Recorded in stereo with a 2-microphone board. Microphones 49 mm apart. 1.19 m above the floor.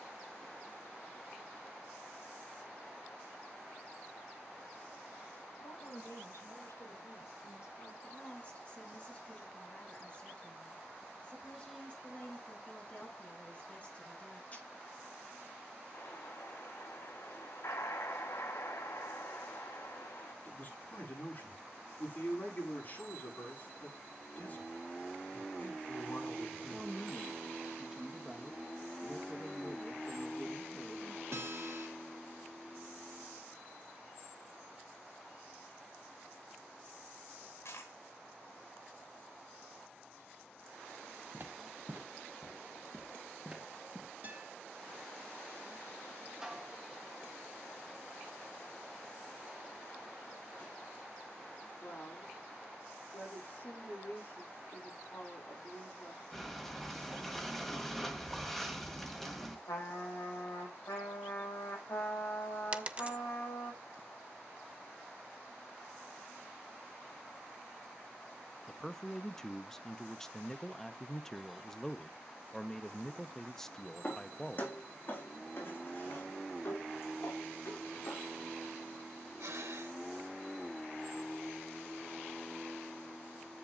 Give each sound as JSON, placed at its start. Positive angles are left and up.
{"t": 5.6, "sound": "a woman speaking", "side_deg": 80, "distance_m": 6.0}
{"t": 8.0, "sound": "a woman speaking", "side_deg": 30, "distance_m": 5.5}
{"t": 14.5, "sound": "a camera shutter", "side_deg": 30, "distance_m": 7.5}
{"t": 15.9, "sound": "an explosion", "side_deg": 85, "distance_m": 3.0}
{"t": 20.4, "sound": "a man speaking", "side_deg": 40, "distance_m": 8.5}
{"t": 26.6, "sound": "a woman speaking", "side_deg": -5, "distance_m": 1.1}
{"t": 31.3, "sound": "a guitar", "side_deg": -65, "distance_m": 2.5}
{"t": 37.6, "sound": "a dropped coin", "side_deg": 75, "distance_m": 3.0}
{"t": 41.3, "sound": "footsteps", "side_deg": -50, "distance_m": 1.7}
{"t": 44.2, "sound": "a guitar", "side_deg": -40, "distance_m": 2.5}
{"t": 46.4, "sound": "dishes clattering", "side_deg": -15, "distance_m": 1.1}
{"t": 51.8, "sound": "a woman speaking", "side_deg": 50, "distance_m": 8.5}
{"t": 56.3, "sound": "breathing", "side_deg": 5, "distance_m": 2.0}
{"t": 59.7, "sound": "a trumpet", "side_deg": 80, "distance_m": 5.5}
{"t": 62.7, "sound": "a dropped coin", "side_deg": -25, "distance_m": 0.6}
{"t": 68.7, "sound": "a man speaking", "side_deg": 10, "distance_m": 0.5}
{"t": 74.0, "sound": "footsteps", "side_deg": 40, "distance_m": 3.5}
{"t": 79.4, "sound": "breathing", "side_deg": -85, "distance_m": 1.3}